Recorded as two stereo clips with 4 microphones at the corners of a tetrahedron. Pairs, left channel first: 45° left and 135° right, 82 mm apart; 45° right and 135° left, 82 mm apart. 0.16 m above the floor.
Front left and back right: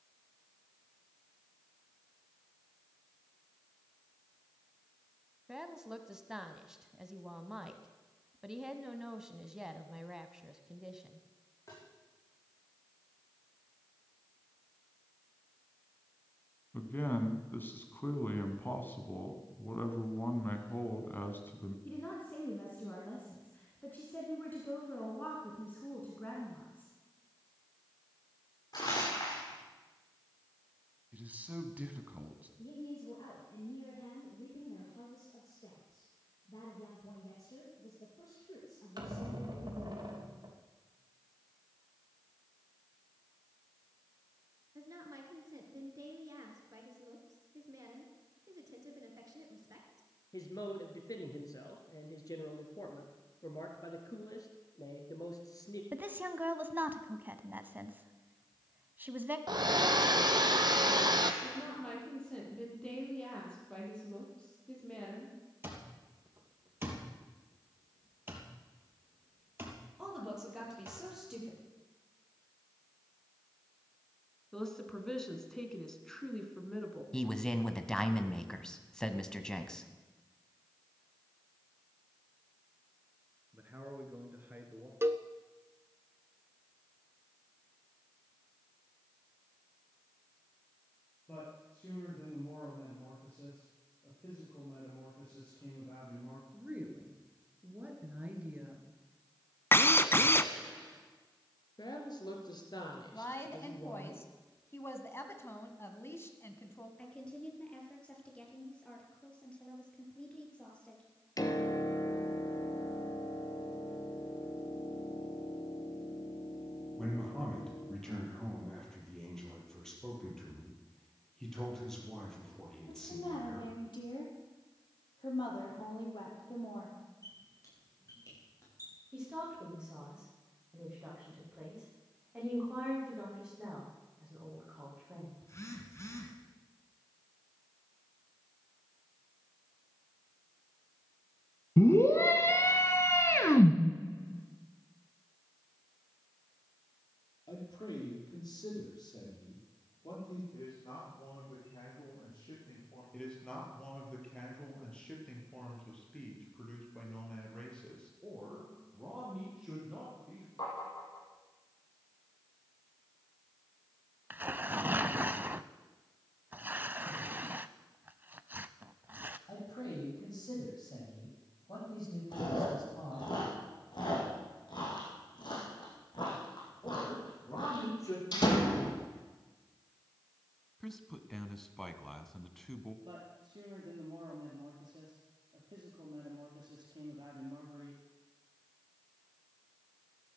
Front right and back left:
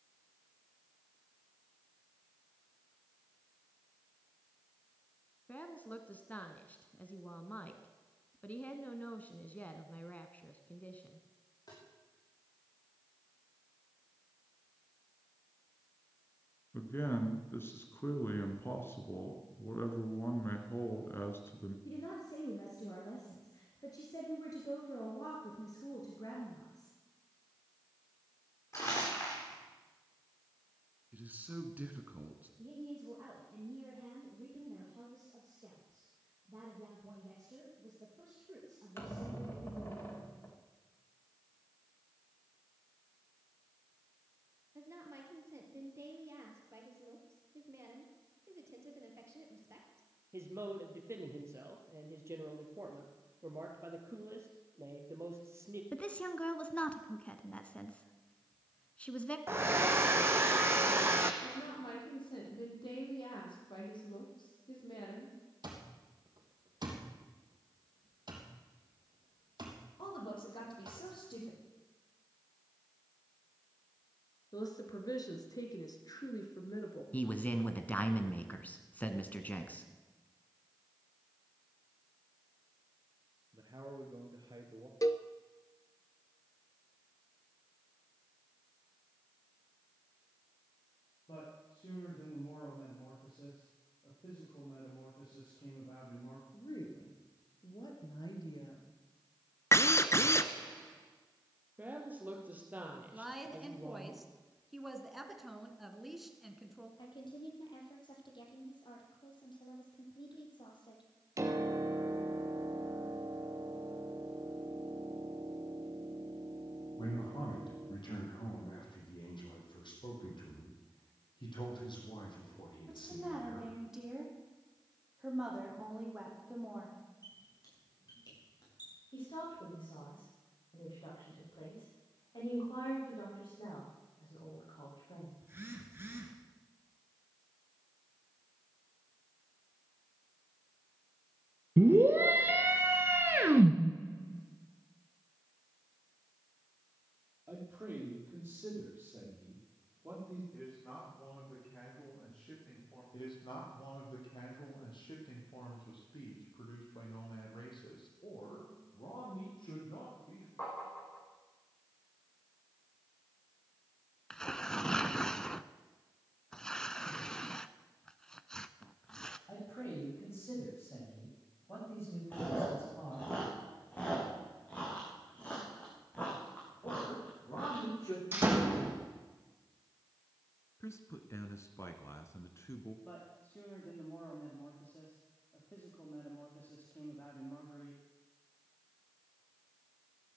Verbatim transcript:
Travis looked astonished, as he well might, but he had no notion as yet of my rapturous condition. Again, this is clearly impossible, whatever one may hold as to the... You did not say we must do our lessons, but you said we were to go for a walk with Miss Houle to Grandmamma's. It is so difficult. The Indians were out and near at hand reaping their harvest of scalps. That of young Poindexter was the first fruits of their celebrated war. Has not my consent been daily asked by his looks, his manner, his attentive and affectionate respect? His mode of defending himself and his general deportment were marked by the coolest, nay, the most snip. But this young girl was not a coquette in that sense. She was very... Has not my consent been daily asked by his looks, his manner? All the books have got to be so stupid. The list of provisions taken is truly formidable. He was in with the diamond makers, said Mister Jenks. But how are we going to hide the wall? But sooner than the moral metamorphosis, a physical metamorphosis came about in Mark. Really? What an idea. Travis looked astonished. Lithe and poised, he was the epitome of leash and control. I continued my efforts after getting these articles until I was completely exhausted. When Muhammad returned home after the angel had first spoken to him, he told his wife of what he had What's seen. What's the matter, Mary, dear? Her mother only wept the more. He stopped when he saw us, and the introduction took place, and he inquired for Doctor Snell as an old college friend. I pray you consider, said he, what the it is not one of the casual and shifting form it is not one of the casual and shifting forms of speech produced by nomad races, or raw meat should not be. I pray you consider, said he, what these new provisions are. Or raw meat should be. Chris put down his spyglass and the two boys. But sooner than the moral metamorphosis, a physical metamorphosis came about in Marguerite.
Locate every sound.
5.5 s a woman speaking: 60° right, 1.0 m
11.7 s tapping: 5° right, 7 m
16.7 s a man speaking: 5° right, 1.7 m
21.9 s a woman speaking: 20° right, 2.5 m
28.7 s crumpling: 10° left, 9.5 m
31.1 s a man speaking: straight behind, 1.5 m
32.6 s a woman speaking: 70° left, 4.5 m
39.0 s a squeak: 100° right, 4 m
44.8 s a woman speaking: 170° right, 3.5 m
50.3 s a man speaking: 80° left, 2.5 m
55.9 s a woman speaking: 100° right, 1.1 m
59.5 s a hair dryer: 165° right, 1.2 m
61.4 s a woman speaking: 30° right, 6 m
65.6 s an alarm clock: 165° left, 3 m
70.0 s a woman speaking: 50° right, 6 m
74.5 s a woman speaking: 35° right, 2.5 m
77.1 s a man speaking: 20° right, 1.3 m
83.5 s a man speaking: 160° left, 2.5 m
85.0 s a cowbell: 80° right, 0.8 m
91.3 s a man speaking: 20° right, 5.5 m
96.5 s a woman speaking: 65° right, 3.5 m
99.7 s a drill: 5° right, 0.7 m
101.8 s a woman speaking: 70° left, 3.5 m
103.1 s a woman speaking: 50° left, 1.8 m
107.0 s a woman speaking: 30° right, 4 m
111.4 s a piano: 85° left, 1.3 m
117.0 s a man speaking: 40° right, 6 m
122.9 s a woman speaking: 50° left, 5 m
127.2 s a squeak: 5° right, 9.5 m
129.1 s a woman speaking: 55° right, 8.5 m
135.4 s a phone buzzing: 85° left, 2 m
141.8 s a scream: 85° left, 1.6 m
147.5 s a man speaking: 70° left, 5.5 m
150.5 s a man speaking: 35° left, 6.5 m
153.1 s a man speaking: 30° right, 5 m
158.2 s a man speaking: 50° right, 5.5 m
160.6 s tapping: 10° left, 6.5 m
164.3 s tearing paper: 115° right, 0.6 m
169.5 s a man speaking: 15° left, 9 m
172.3 s chewing: 25° left, 5.5 m
176.8 s a man speaking: 5° right, 9 m
178.3 s a door slam: 70° left, 4 m
180.8 s a man speaking: 35° right, 1.2 m
183.1 s a man speaking: 110° right, 4 m